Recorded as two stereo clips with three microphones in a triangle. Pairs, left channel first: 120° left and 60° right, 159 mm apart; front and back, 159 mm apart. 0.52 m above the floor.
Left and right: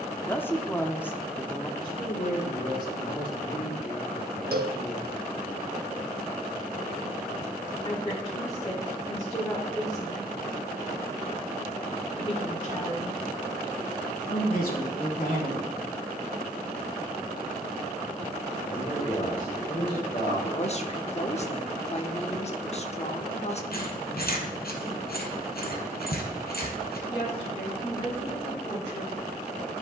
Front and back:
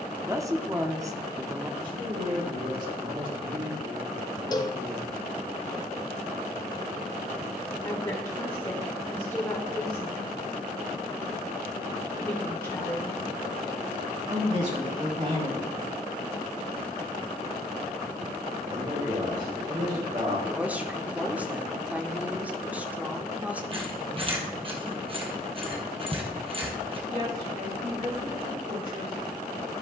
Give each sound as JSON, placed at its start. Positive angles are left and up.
{"t": 0.2, "sound": "a woman speaking", "azimuth_deg": 170, "distance_m": 0.6}
{"t": 1.8, "sound": "a man speaking", "azimuth_deg": 150, "distance_m": 3.0}
{"t": 4.5, "sound": "a cowbell", "azimuth_deg": -65, "distance_m": 0.5}
{"t": 7.8, "sound": "a woman speaking", "azimuth_deg": 60, "distance_m": 1.5}
{"t": 14.3, "sound": "a woman speaking", "azimuth_deg": 140, "distance_m": 3.5}
{"t": 18.6, "sound": "a man speaking", "azimuth_deg": 150, "distance_m": 3.0}
{"t": 20.4, "sound": "a woman speaking", "azimuth_deg": 105, "distance_m": 0.9}
{"t": 23.7, "sound": "a squeak", "azimuth_deg": 125, "distance_m": 1.6}
{"t": 27.1, "sound": "a woman speaking", "azimuth_deg": 170, "distance_m": 4.0}